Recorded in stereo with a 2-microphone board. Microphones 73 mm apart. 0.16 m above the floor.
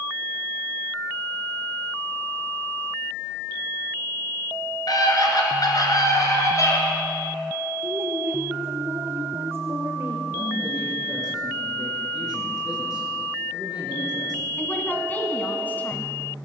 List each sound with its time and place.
4.9 s a scream: 55° left (ahead or behind), 3 m; by 6.8 s 40° left (ahead or behind), 2.5 m
7.8 s a woman speaking: 30° right (ahead or behind), 4 m
10.3 s a man speaking: 55° left (ahead or behind), 3 m
14.6 s a woman speaking: 25° left (ahead or behind), 1.7 m